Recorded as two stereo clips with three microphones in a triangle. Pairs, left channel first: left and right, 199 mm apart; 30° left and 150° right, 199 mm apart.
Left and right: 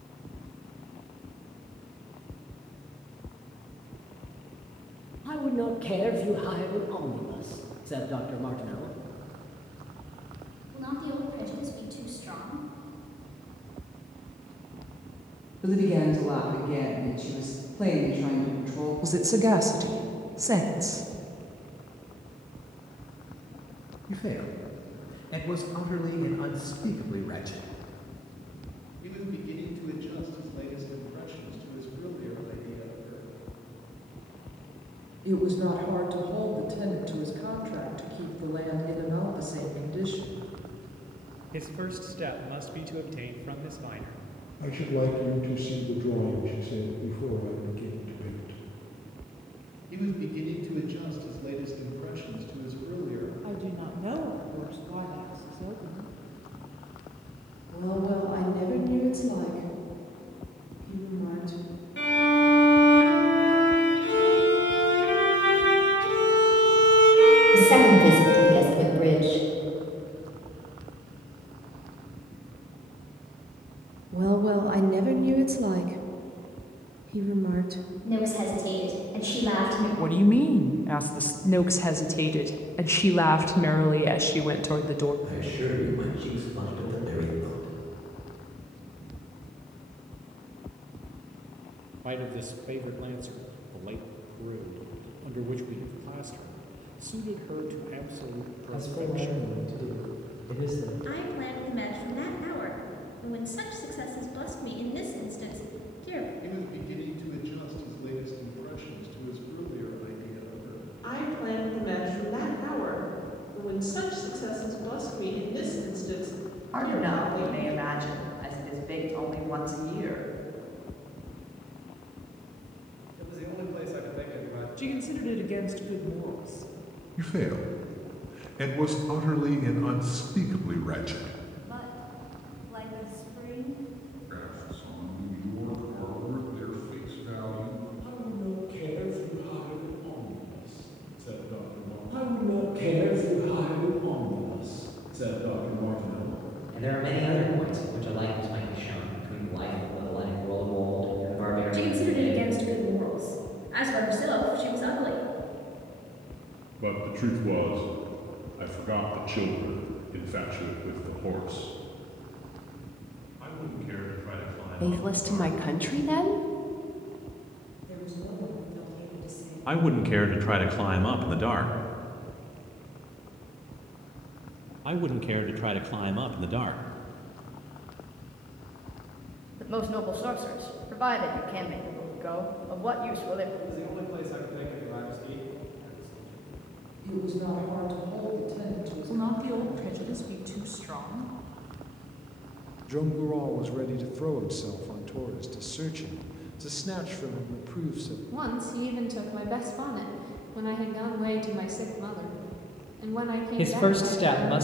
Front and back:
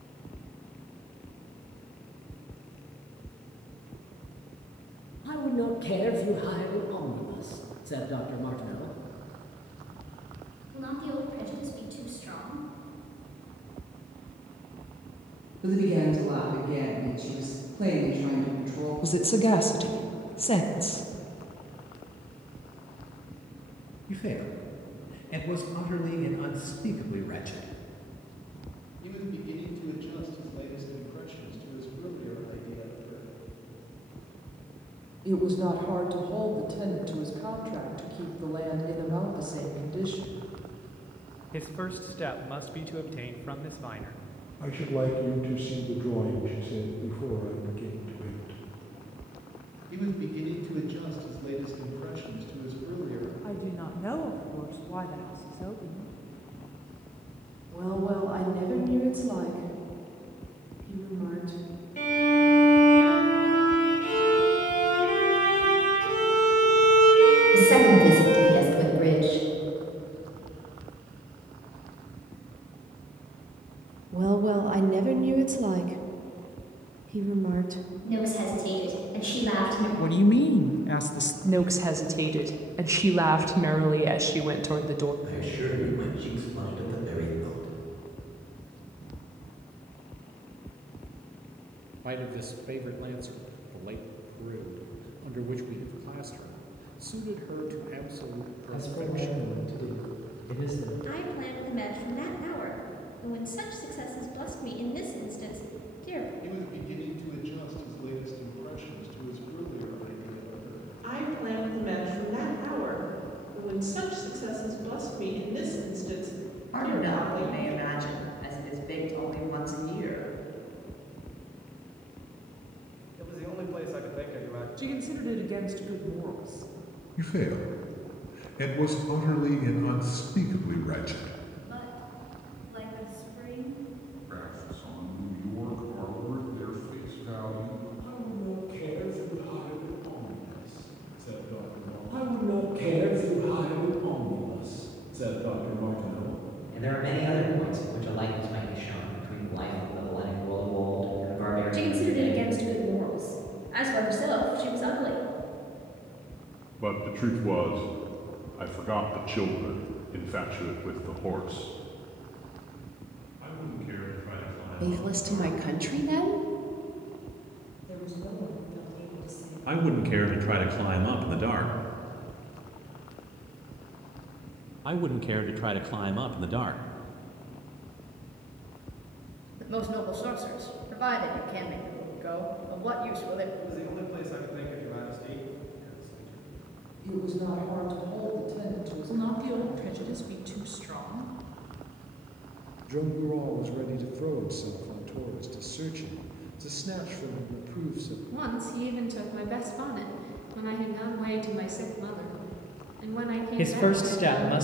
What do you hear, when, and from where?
5.2 s a man speaking: 5° left, 0.7 m
10.7 s a woman speaking: 160° right, 2.0 m
15.6 s a woman speaking: 175° left, 1.4 m
19.0 s a woman speaking: 20° right, 0.8 m
24.1 s a man speaking: 30° left, 0.8 m
29.0 s a man speaking: 90° left, 2 m
35.2 s a woman speaking: 80° right, 1.4 m
41.5 s a man speaking: 50° right, 0.7 m
44.6 s a man speaking: 105° left, 0.9 m
49.9 s a man speaking: 130° right, 1.3 m
53.4 s a woman speaking: 45° right, 0.7 m
57.7 s a woman speaking: 130° left, 1.8 m
62.0 s a violin: 75° left, 1.1 m
67.5 s a woman speaking: 35° left, 2.5 m
74.1 s a woman speaking: 110° right, 0.7 m
78.0 s a woman speaking: 20° left, 2 m
80.0 s a woman speaking: 10° left, 0.5 m
81.4 s a woman speaking: 155° left, 0.6 m
85.2 s a man speaking: 145° right, 3 m
92.0 s a man speaking: 130° right, 0.8 m
98.7 s a man speaking: 20° left, 1.4 m
101.0 s a woman speaking: 75° left, 1.4 m
106.4 s a man speaking: 80° left, 1.8 m
111.0 s a woman speaking: 160° left, 2.5 m
116.7 s a woman speaking: 10° right, 2 m
123.2 s a man speaking: 65° right, 1.5 m
124.8 s a woman speaking: 145° left, 0.9 m
127.2 s a man speaking: straight ahead, 0.7 m
131.6 s a woman speaking: 165° right, 1.8 m
134.3 s a man speaking: 85° right, 1.8 m
138.0 s a man speaking: 30° left, 3.5 m
142.1 s a man speaking: 115° right, 1.4 m
146.7 s a man speaking: 25° left, 3 m
151.7 s a woman speaking: 115° right, 2 m
156.8 s a man speaking: 65° right, 0.8 m
163.4 s a man speaking: 175° right, 3 m
164.8 s a woman speaking: 170° left, 0.8 m
167.9 s a woman speaking: 75° left, 3 m
169.7 s a man speaking: 175° left, 1.0 m
174.8 s a man speaking: 110° right, 0.5 m
179.6 s a woman speaking: 170° right, 1.2 m
183.6 s a man speaking: 30° left, 2.5 m
187.0 s a woman speaking: 120° right, 2 m
189.1 s a woman speaking: 165° right, 1.0 m
192.9 s a man speaking: straight behind, 0.9 m
198.3 s a woman speaking: 160° right, 1.3 m
203.6 s a man speaking: 45° left, 0.8 m